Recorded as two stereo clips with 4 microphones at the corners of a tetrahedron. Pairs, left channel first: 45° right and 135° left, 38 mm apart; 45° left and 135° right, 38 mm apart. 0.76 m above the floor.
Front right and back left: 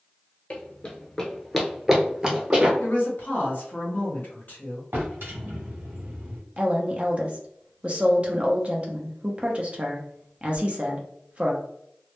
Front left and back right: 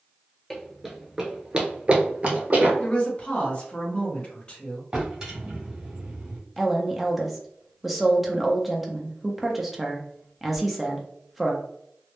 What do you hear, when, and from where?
0.5 s running footsteps: 30° right, 0.8 m; by 2.7 s 170° right, 1.1 m
2.8 s a woman speaking: 15° right, 1.3 m
4.9 s a drawer: 155° left, 1.5 m
6.6 s a woman speaking: 140° left, 0.6 m
10.5 s a whoosh: 155° right, 0.9 m